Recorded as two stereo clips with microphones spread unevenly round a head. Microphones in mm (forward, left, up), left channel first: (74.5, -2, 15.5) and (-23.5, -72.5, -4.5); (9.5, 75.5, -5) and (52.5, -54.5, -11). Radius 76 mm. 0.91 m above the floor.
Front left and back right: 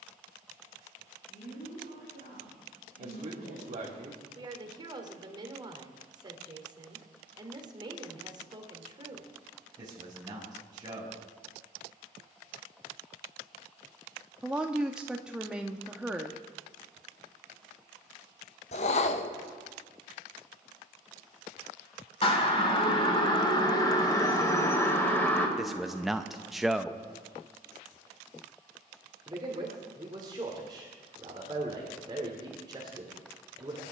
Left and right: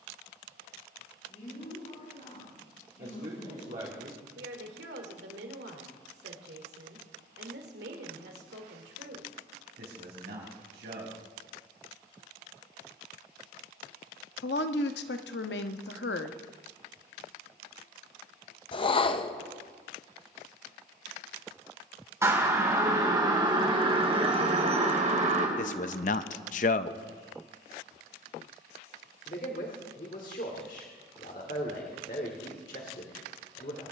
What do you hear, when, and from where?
1.3 s a woman speaking: 70° left, 8.5 m
3.0 s a man speaking: 115° right, 3 m
4.3 s a woman speaking: 90° right, 2.5 m
9.8 s a man speaking: 85° right, 4.5 m
14.4 s a woman speaking: 130° left, 1.0 m
18.7 s a whoosh: 65° left, 0.7 m
22.2 s a siren: straight ahead, 4.5 m; by 25.5 s 40° right, 3.5 m
25.6 s a man speaking: 135° left, 0.6 m
29.3 s a man speaking: 150° left, 2 m